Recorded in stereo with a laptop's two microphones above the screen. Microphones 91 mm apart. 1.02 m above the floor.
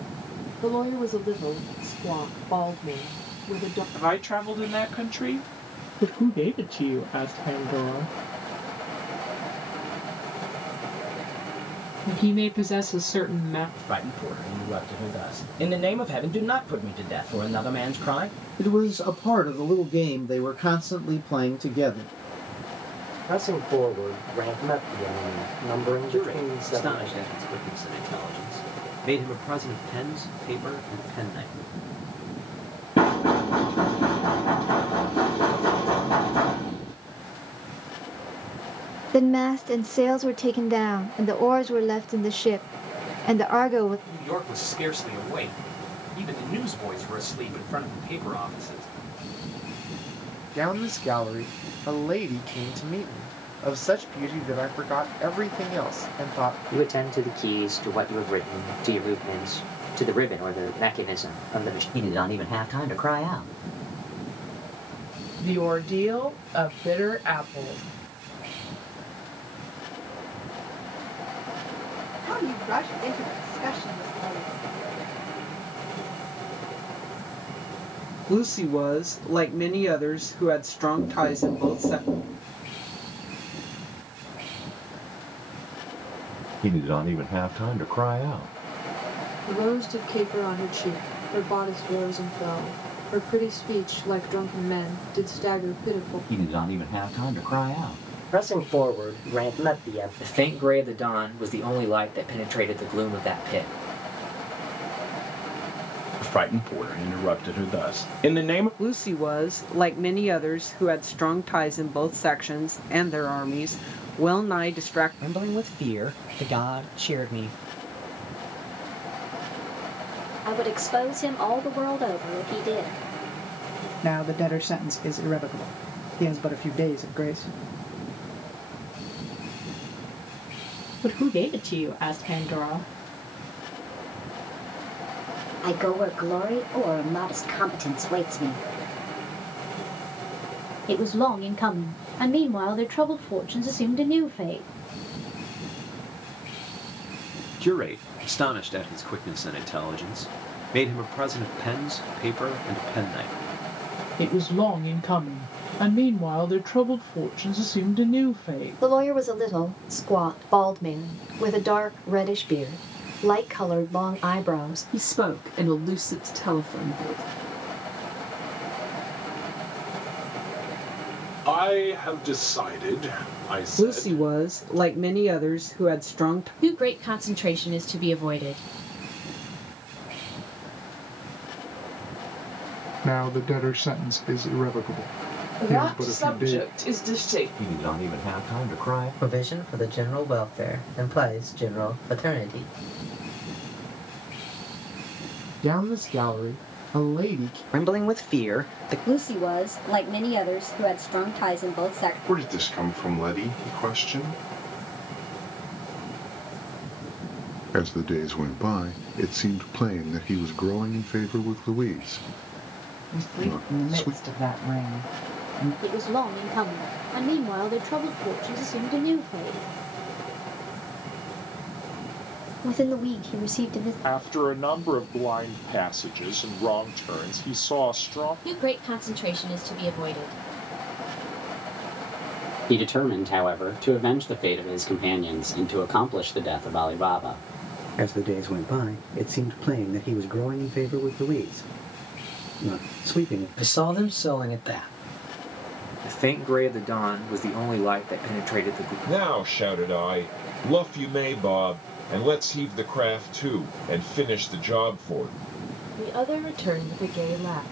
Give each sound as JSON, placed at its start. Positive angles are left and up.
{"t": 0.6, "sound": "a woman speaking", "side_deg": 70, "distance_m": 0.9}
{"t": 3.9, "sound": "a woman speaking", "side_deg": 5, "distance_m": 1.4}
{"t": 6.0, "sound": "a woman speaking", "side_deg": 70, "distance_m": 0.6}
{"t": 12.1, "sound": "a woman speaking", "side_deg": 30, "distance_m": 1.5}
{"t": 13.8, "sound": "a man speaking", "side_deg": -35, "distance_m": 1.7}
{"t": 18.6, "sound": "a man speaking", "side_deg": 40, "distance_m": 0.6}
{"t": 23.3, "sound": "a man speaking", "side_deg": -25, "distance_m": 1.5}
{"t": 26.1, "sound": "a man speaking", "side_deg": -15, "distance_m": 0.7}
{"t": 33.0, "sound": "knocking", "side_deg": 75, "distance_m": 1.2}
{"t": 39.1, "sound": "a woman speaking", "side_deg": 5, "distance_m": 0.6}
{"t": 44.1, "sound": "a man speaking", "side_deg": 5, "distance_m": 1.9}
{"t": 50.5, "sound": "a man speaking", "side_deg": 5, "distance_m": 0.7}
{"t": 56.7, "sound": "a man speaking", "side_deg": 35, "distance_m": 1.0}
{"t": 61.9, "sound": "a man speaking", "side_deg": 20, "distance_m": 1.5}
{"t": 65.4, "sound": "a woman speaking", "side_deg": -30, "distance_m": 1.2}
{"t": 72.2, "sound": "a woman speaking", "side_deg": 0, "distance_m": 1.8}
{"t": 78.3, "sound": "a woman speaking", "side_deg": 25, "distance_m": 1.5}
{"t": 81.0, "sound": "knocking", "side_deg": 20, "distance_m": 0.8}
{"t": 86.6, "sound": "a man speaking", "side_deg": -30, "distance_m": 0.6}
{"t": 89.5, "sound": "a woman speaking", "side_deg": 40, "distance_m": 1.1}
{"t": 96.3, "sound": "a man speaking", "side_deg": 60, "distance_m": 1.3}
{"t": 98.3, "sound": "a man speaking", "side_deg": 15, "distance_m": 2.0}
{"t": 100.2, "sound": "a man speaking", "side_deg": -30, "distance_m": 1.3}
{"t": 106.2, "sound": "a man speaking", "side_deg": 15, "distance_m": 0.7}
{"t": 108.8, "sound": "a woman speaking", "side_deg": 15, "distance_m": 0.5}
{"t": 115.2, "sound": "a man speaking", "side_deg": -80, "distance_m": 0.5}
{"t": 120.5, "sound": "a woman speaking", "side_deg": 0, "distance_m": 1.5}
{"t": 124.0, "sound": "a man speaking", "side_deg": 25, "distance_m": 0.8}
{"t": 131.0, "sound": "a woman speaking", "side_deg": 35, "distance_m": 1.5}
{"t": 135.6, "sound": "a woman speaking", "side_deg": 5, "distance_m": 1.3}
{"t": 140.9, "sound": "a woman speaking", "side_deg": 20, "distance_m": 0.8}
{"t": 147.6, "sound": "a man speaking", "side_deg": 0, "distance_m": 0.6}
{"t": 154.2, "sound": "a woman speaking", "side_deg": 40, "distance_m": 0.7}
{"t": 158.8, "sound": "a woman speaking", "side_deg": 5, "distance_m": 1.0}
{"t": 164.9, "sound": "a woman speaking", "side_deg": -40, "distance_m": 1.4}
{"t": 171.4, "sound": "a man speaking", "side_deg": 0, "distance_m": 1.6}
{"t": 173.8, "sound": "a woman speaking", "side_deg": -40, "distance_m": 0.5}
{"t": 176.6, "sound": "a woman speaking", "side_deg": -30, "distance_m": 0.6}
{"t": 183.0, "sound": "a man speaking", "side_deg": 25, "distance_m": 1.2}
{"t": 185.6, "sound": "a woman speaking", "side_deg": -25, "distance_m": 1.5}
{"t": 187.6, "sound": "a man speaking", "side_deg": 30, "distance_m": 1.4}
{"t": 189.2, "sound": "a man speaking", "side_deg": 25, "distance_m": 1.4}
{"t": 195.6, "sound": "a man speaking", "side_deg": -60, "distance_m": 0.8}
{"t": 197.7, "sound": "a man speaking", "side_deg": 10, "distance_m": 0.7}
{"t": 199.1, "sound": "a woman speaking", "side_deg": 60, "distance_m": 0.9}
{"t": 202.3, "sound": "a man speaking", "side_deg": 0, "distance_m": 1.4}
{"t": 207.7, "sound": "a man speaking", "side_deg": 10, "distance_m": 0.6}
{"t": 213.1, "sound": "a woman speaking", "side_deg": 20, "distance_m": 1.5}
{"t": 215.8, "sound": "a woman speaking", "side_deg": -35, "distance_m": 0.6}
{"t": 222.6, "sound": "a woman speaking", "side_deg": 10, "distance_m": 0.7}
{"t": 224.0, "sound": "a man speaking", "side_deg": 50, "distance_m": 0.8}
{"t": 228.4, "sound": "a woman speaking", "side_deg": 60, "distance_m": 1.2}
{"t": 232.7, "sound": "a man speaking", "side_deg": 45, "distance_m": 1.1}
{"t": 238.0, "sound": "a man speaking", "side_deg": -20, "distance_m": 0.8}
{"t": 243.6, "sound": "a man speaking", "side_deg": 60, "distance_m": 1.0}
{"t": 246.0, "sound": "a man speaking", "side_deg": 30, "distance_m": 0.7}
{"t": 249.1, "sound": "a man speaking", "side_deg": -40, "distance_m": 0.6}
{"t": 256.0, "sound": "a woman speaking", "side_deg": -45, "distance_m": 0.7}